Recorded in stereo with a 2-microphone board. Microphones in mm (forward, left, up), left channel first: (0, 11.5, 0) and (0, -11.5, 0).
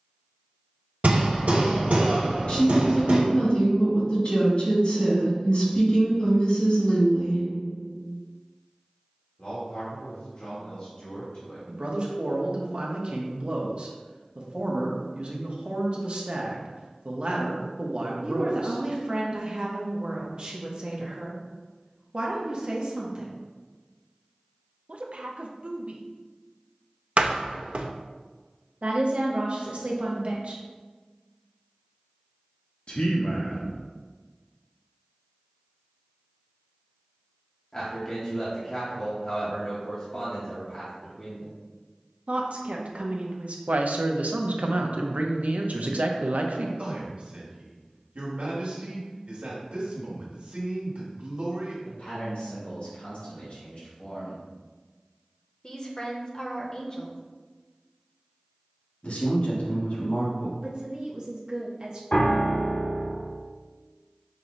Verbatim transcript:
She had difficulty with what the judge had said in speaking of Missus Linley. Lord Parker was John L. Stewart to him. The brothers quarreled and finally came to blows, the former using the horns of a stag, the latter a wild "You rose. You are the only friend I have in the world," she would say to her. "Why don't you say something?" "What a pack of booby!" "That is Ambrosch. She's asleep on the bench." T-Man. After Genji left the capital, however, no correspondence ever passed between them. Thoughts kept coming into his... "Why, sir, the sums come out and bring the answers exactly like fig..." "Sire," said he, "your majesty is at this moment singing the glory..." The patterned symbols constantly changed form. "These friends are our angels." "This young gentleman was remarkable." "But Zélie was as good as..."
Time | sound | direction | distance
1.0 | hammering | 75° right (ahead or behind) | 1.3 m
2.5 | a woman speaking | 50° left (ahead or behind) | 1.9 m
9.4 | a man speaking | 80° left | 1.4 m
11.7 | a man speaking | 45° right (ahead or behind) | 0.8 m
18.2 | a woman speaking | 40° right (ahead or behind) | 0.6 m
24.9 | a woman speaking | 55° right (ahead or behind) | 0.5 m
27.2 | a door slam | 65° right (ahead or behind) | 0.5 m
28.8 | a woman speaking | 55° right (ahead or behind) | 0.9 m
32.9 | a man speaking | 50° left (ahead or behind) | 0.6 m
37.7 | a man speaking | 30° left (ahead or behind) | 0.9 m
42.3 | a woman speaking | 60° right (ahead or behind) | 0.6 m
43.7 | a man speaking | 75° right (ahead or behind) | 0.5 m
46.8 | a man speaking | 55° right (ahead or behind) | 1.3 m
51.8 | a man speaking | 75° left (ahead or behind) | 2.0 m
55.6 | a woman speaking | 35° left (ahead or behind) | 0.7 m
59.0 | a man speaking | 65° left (ahead or behind) | 1.1 m
60.6 | a woman speaking | 30° right (ahead or behind) | 0.6 m
62.1 | a piano | 75° left (ahead or behind) | 2.0 m